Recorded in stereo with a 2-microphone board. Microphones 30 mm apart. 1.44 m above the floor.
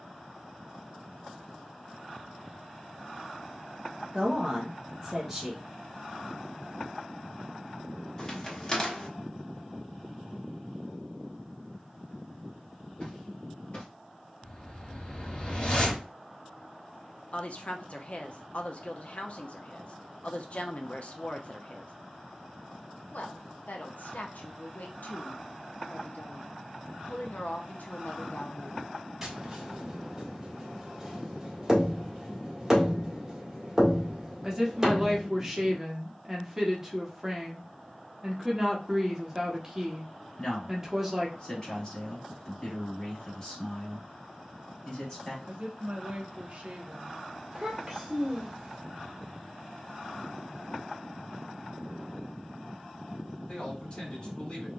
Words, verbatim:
Go on, said she. All these trumpets are his. All those gilded housings are his. All those gentlemen wear swords that are his. Well, that old statue will wait too, said the dog, pulling her off into another gallery. As if my life were shaven and fitted to a frame, and could not breathe without a key. No, and 'twas like, said Tronsdale, with the bitter wraith of a smile. Is it spent? As if my life were shaven. Puppy. They all pretended to believe it.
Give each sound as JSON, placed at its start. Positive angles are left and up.
{"t": 4.1, "sound": "a woman speaking", "side_deg": 0, "distance_m": 0.9}
{"t": 8.2, "sound": "a crack", "side_deg": 25, "distance_m": 1.1}
{"t": 13.0, "sound": "footsteps", "side_deg": 40, "distance_m": 1.9}
{"t": 14.4, "sound": "a whoosh", "side_deg": 40, "distance_m": 2.5}
{"t": 17.3, "sound": "a woman speaking", "side_deg": 50, "distance_m": 0.7}
{"t": 23.1, "sound": "a woman speaking", "side_deg": 75, "distance_m": 0.8}
{"t": 29.2, "sound": "tapping", "side_deg": -15, "distance_m": 1.6}
{"t": 34.4, "sound": "a woman speaking", "side_deg": -15, "distance_m": 1.3}
{"t": 40.4, "sound": "a man speaking", "side_deg": 25, "distance_m": 2.0}
{"t": 45.5, "sound": "a woman speaking", "side_deg": -45, "distance_m": 1.2}
{"t": 47.5, "sound": "a child speaking", "side_deg": -15, "distance_m": 1.7}
{"t": 53.5, "sound": "a man speaking", "side_deg": 35, "distance_m": 2.5}